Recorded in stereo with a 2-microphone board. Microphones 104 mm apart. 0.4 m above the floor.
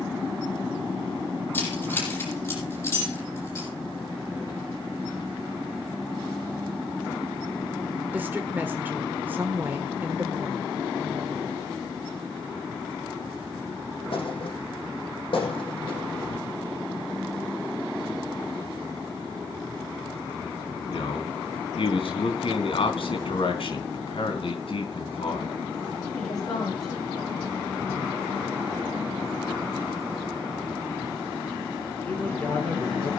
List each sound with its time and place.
1.5 s keys jangling: 25° left (ahead or behind), 8.5 m; by 3.7 s 30° left (ahead or behind), 9.5 m
8.1 s a woman speaking: 20° right (ahead or behind), 1.5 m
14.1 s a thud: 65° left (ahead or behind), 6.5 m
20.9 s a man speaking: 70° left (ahead or behind), 3.5 m
26.1 s a woman speaking: 45° left (ahead or behind), 7 m
32.0 s a man speaking: 20° left (ahead or behind), 6 m